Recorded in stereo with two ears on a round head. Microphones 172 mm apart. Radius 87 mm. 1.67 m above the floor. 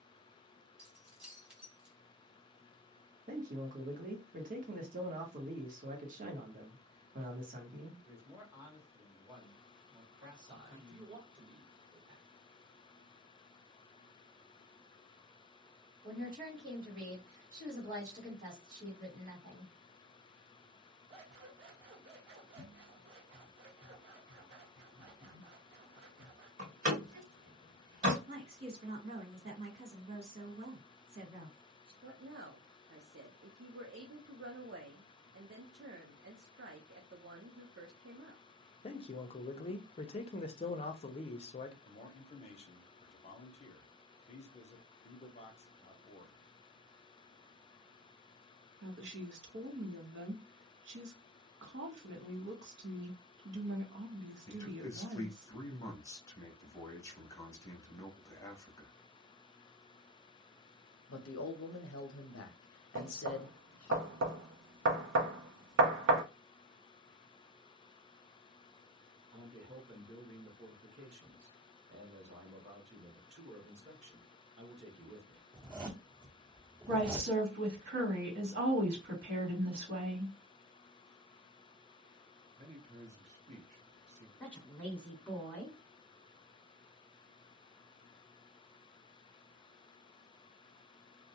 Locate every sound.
0.8 s keys jangling: 5° right (ahead or behind), 1.2 m
3.3 s a man speaking: 45° right (ahead or behind), 1.0 m
8.1 s a man speaking: 15° right (ahead or behind), 1.2 m
10.2 s a man speaking: 25° right (ahead or behind), 1.1 m
16.0 s a woman speaking: 50° right (ahead or behind), 1.3 m
21.1 s scissors: 60° right (ahead or behind), 1.2 m
26.6 s a door slam: 45° right (ahead or behind), 1.6 m
28.3 s a woman speaking: 60° right (ahead or behind), 1.6 m
32.0 s a woman speaking: 55° right (ahead or behind), 0.6 m
38.8 s a man speaking: 30° left (ahead or behind), 0.5 m
41.9 s a man speaking: 30° left (ahead or behind), 0.6 m
48.8 s a woman speaking: 70° right (ahead or behind), 0.9 m
54.5 s a man speaking: 15° left (ahead or behind), 0.6 m
61.1 s a man speaking: 80° left, 0.6 m
63.0 s knocking: 70° right (ahead or behind), 0.6 m
69.3 s a man speaking: 35° right (ahead or behind), 0.8 m
75.5 s a zipper: 25° right (ahead or behind), 1.0 m
76.9 s a woman speaking: 70° right (ahead or behind), 1.4 m
82.6 s a man speaking: 35° right (ahead or behind), 0.6 m
84.4 s a woman speaking: 10° left (ahead or behind), 1.2 m